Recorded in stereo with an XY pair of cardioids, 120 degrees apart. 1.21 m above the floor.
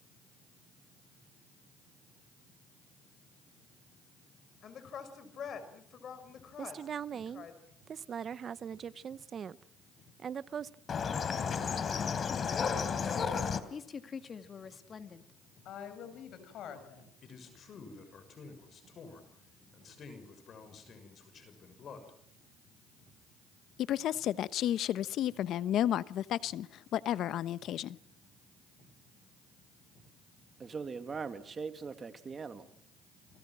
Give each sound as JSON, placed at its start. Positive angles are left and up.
{"t": 4.6, "sound": "a woman speaking", "azimuth_deg": 45, "distance_m": 6.0}
{"t": 6.6, "sound": "a woman speaking", "azimuth_deg": -40, "distance_m": 1.0}
{"t": 10.9, "sound": "a bird", "azimuth_deg": 40, "distance_m": 2.5}
{"t": 13.7, "sound": "a woman speaking", "azimuth_deg": 35, "distance_m": 2.5}
{"t": 15.7, "sound": "a woman speaking", "azimuth_deg": 65, "distance_m": 6.5}
{"t": 17.2, "sound": "a man speaking", "azimuth_deg": 45, "distance_m": 6.5}
{"t": 23.8, "sound": "a woman speaking", "azimuth_deg": 60, "distance_m": 1.0}
{"t": 30.6, "sound": "a man speaking", "azimuth_deg": -30, "distance_m": 2.5}